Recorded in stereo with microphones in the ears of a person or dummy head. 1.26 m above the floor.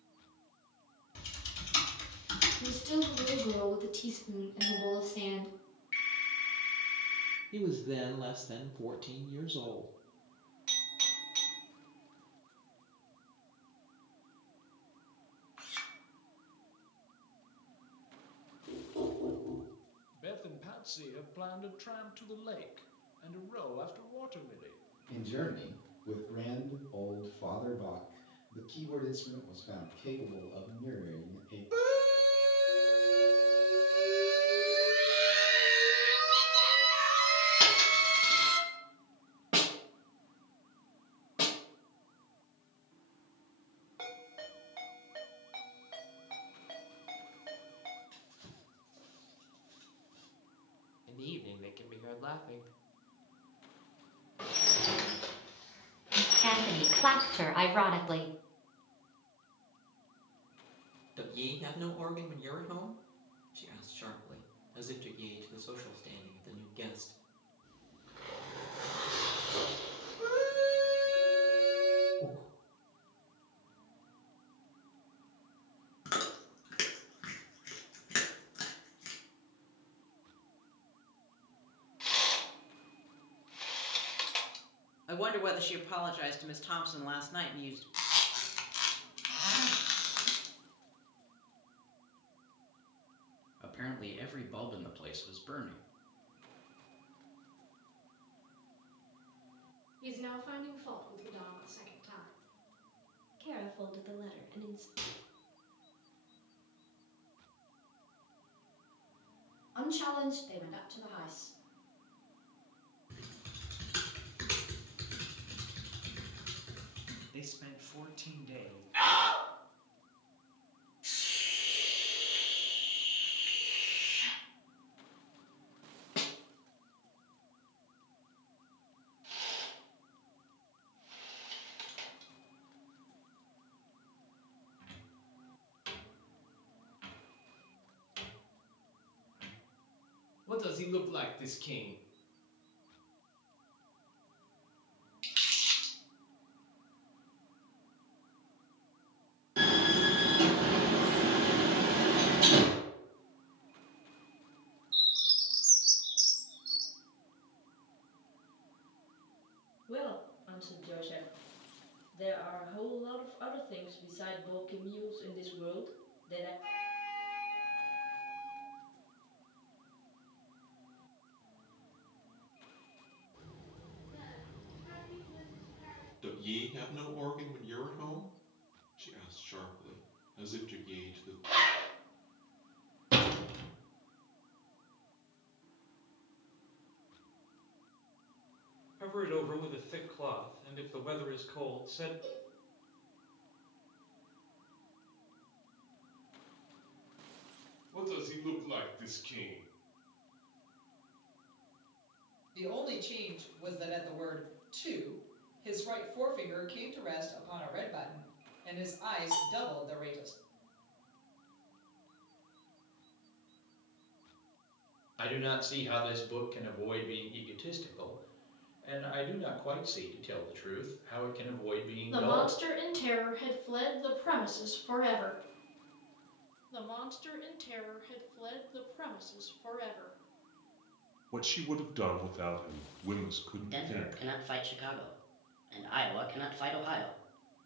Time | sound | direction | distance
1.1 | typing on a keyboard | 45° left (ahead or behind) | 2 m
2.6 | a woman speaking | 55° left (ahead or behind) | 2.5 m
4.6 | a clink | 25° right (ahead or behind) | 1.0 m
5.9 | a phone ringing | 65° left (ahead or behind) | 1.4 m
7.5 | a woman speaking | 20° right (ahead or behind) | 0.6 m
10.7 | a clink | 60° right (ahead or behind) | 2 m
15.6 | a clink | 10° right (ahead or behind) | 0.9 m
18.7 | knocking | 70° right (ahead or behind) | 2 m
20.1 | a man speaking | 50° left (ahead or behind) | 0.6 m
25.1 | a man speaking | 60° left (ahead or behind) | 1.4 m
31.7 | a scream | 50° right (ahead or behind) | 1.1 m
37.6 | a dropped coin | 25° left (ahead or behind) | 1.7 m
39.5 | a snare drum | 35° right (ahead or behind) | 1.2 m
41.4 | a snare drum | 50° left (ahead or behind) | 2 m
44.0 | a ringtone | 15° right (ahead or behind) | 0.7 m
48.1 | a drawer | 35° right (ahead or behind) | 1.3 m
51.1 | a woman speaking | 75° left (ahead or behind) | 0.6 m
54.4 | dishes clattering | 10° left (ahead or behind) | 0.6 m
56.4 | a woman speaking | 5° left (ahead or behind) | 0.8 m
61.2 | a man speaking | 15° right (ahead or behind) | 1.3 m
67.6 | a zipper | 60° right (ahead or behind) | 1.6 m
70.2 | a scream | 15° right (ahead or behind) | 1.6 m
72.2 | breathing | 70° left (ahead or behind) | 2.5 m
76.0 | chewing | 65° left (ahead or behind) | 0.7 m
82.0 | a rattle | 5° left (ahead or behind) | 0.6 m
85.1 | a woman speaking | 10° left (ahead or behind) | 0.6 m
87.9 | a squeak | 70° left (ahead or behind) | 0.6 m
93.6 | a man speaking | centre (ahead or behind) | 0.7 m
100.0 | a woman speaking | 85° right | 2 m
103.4 | a woman speaking | 60° right (ahead or behind) | 1.2 m
105.0 | a microwave | 40° right (ahead or behind) | 1.4 m
109.8 | a woman speaking | 70° left (ahead or behind) | 2.5 m
113.1 | typing on a keyboard | 10° right (ahead or behind) | 1.1 m
117.3 | a man speaking | 75° right (ahead or behind) | 0.7 m
118.9 | a scream | 10° right (ahead or behind) | 0.9 m
121.0 | a hiss | 45° left (ahead or behind) | 1.2 m
126.2 | a snare drum | 45° left (ahead or behind) | 0.6 m
129.2 | a rattle | 40° right (ahead or behind) | 1.1 m
134.8 | a cupboard door | 80° right | 1.0 m
140.5 | a man speaking | 85° left | 0.7 m
145.2 | crumpling | 40° right (ahead or behind) | 0.9 m
149.6 | a door slam | 50° right (ahead or behind) | 2.0 m
154.9 | a bird | 80° right | 2.5 m
159.9 | a woman speaking | 45° left (ahead or behind) | 1.7 m
166.6 | a flute | 60° left (ahead or behind) | 1.5 m
173.3 | a child speaking | 45° left (ahead or behind) | 2.5 m
176.2 | a man speaking | 5° right (ahead or behind) | 1.1 m
181.4 | a zipper | 35° right (ahead or behind) | 2 m
183.1 | a door slam | 50° right (ahead or behind) | 0.9 m
189.0 | a man speaking | 15° left (ahead or behind) | 1.1 m
192.2 | a cowbell | 60° right (ahead or behind) | 2 m
197.9 | a man speaking | 70° right (ahead or behind) | 2.0 m
202.6 | a woman speaking | 30° right (ahead or behind) | 2 m
209.3 | a bell | 60° left (ahead or behind) | 0.7 m
215.2 | a man speaking | 30° left (ahead or behind) | 1.6 m
222.1 | a woman speaking | 90° left | 1.5 m
226.7 | a woman speaking | 20° left (ahead or behind) | 0.9 m
231.3 | a man speaking | 25° right (ahead or behind) | 0.6 m
233.6 | a man speaking | 40° right (ahead or behind) | 1.2 m